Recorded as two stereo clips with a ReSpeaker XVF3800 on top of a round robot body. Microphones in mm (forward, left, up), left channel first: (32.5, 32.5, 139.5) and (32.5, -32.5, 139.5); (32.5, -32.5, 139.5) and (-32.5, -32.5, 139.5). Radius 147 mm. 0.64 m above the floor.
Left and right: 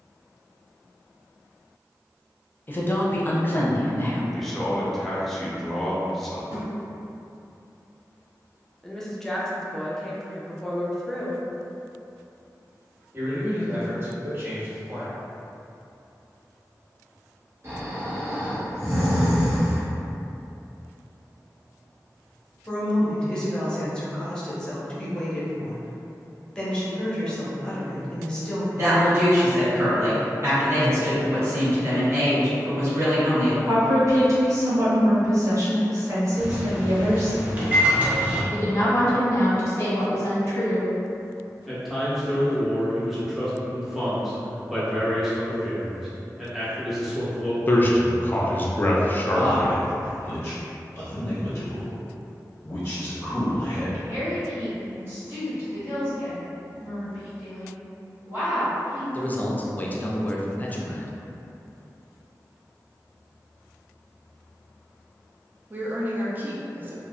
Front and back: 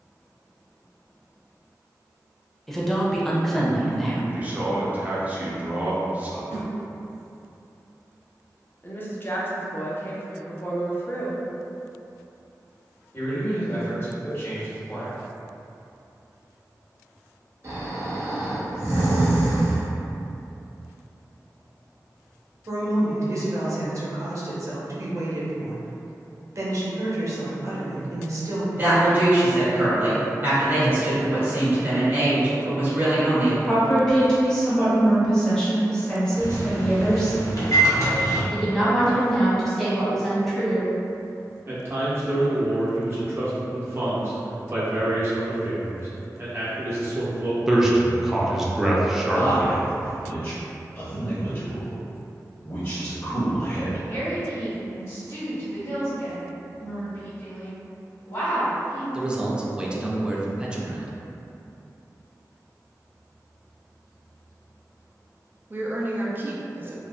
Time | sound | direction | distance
2.7 | a man speaking | 85° left | 0.7 m
4.3 | a man speaking | 170° left | 0.7 m
6.5 | a thud | 45° right | 1.3 m
8.8 | a woman speaking | 10° left | 0.7 m
13.1 | a man speaking | 45° right | 1.4 m
17.6 | snoring | 135° right | 0.9 m
22.7 | a woman speaking | 165° left | 0.9 m
28.7 | a woman speaking | 130° right | 1.6 m
33.6 | a woman speaking | 75° right | 1.2 m
36.4 | a microwave | 25° right | 0.8 m
38.5 | a woman speaking | 85° left | 0.9 m
41.7 | a man speaking | 175° right | 0.9 m
47.7 | a man speaking | 105° left | 0.5 m
49.4 | a man speaking | 40° left | 0.9 m
54.1 | a woman speaking | 30° right | 1.4 m
59.1 | a man speaking | 120° left | 0.5 m
65.7 | a woman speaking | 135° right | 0.6 m